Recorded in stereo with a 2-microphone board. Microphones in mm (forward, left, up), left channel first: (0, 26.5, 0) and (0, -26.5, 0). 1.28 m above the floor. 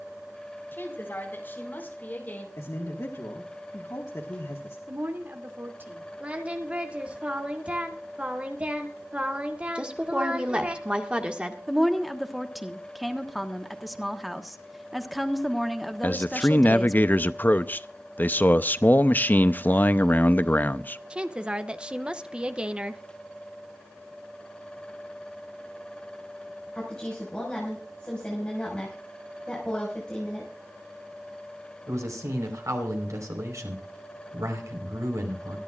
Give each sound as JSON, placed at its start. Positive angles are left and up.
{"t": 0.7, "sound": "a woman speaking", "side_deg": 40, "distance_m": 4.5}
{"t": 2.6, "sound": "a man speaking", "side_deg": 70, "distance_m": 1.6}
{"t": 4.9, "sound": "a woman speaking", "side_deg": -45, "distance_m": 2.5}
{"t": 6.2, "sound": "singing", "side_deg": -25, "distance_m": 2.0}
{"t": 9.8, "sound": "a woman speaking", "side_deg": -20, "distance_m": 1.8}
{"t": 11.7, "sound": "a woman speaking", "side_deg": 0, "distance_m": 1.3}
{"t": 16.0, "sound": "a man speaking", "side_deg": 35, "distance_m": 0.6}
{"t": 21.1, "sound": "a woman speaking", "side_deg": -20, "distance_m": 0.7}
{"t": 26.8, "sound": "a woman speaking", "side_deg": 20, "distance_m": 5.5}
{"t": 31.9, "sound": "a man speaking", "side_deg": -75, "distance_m": 4.5}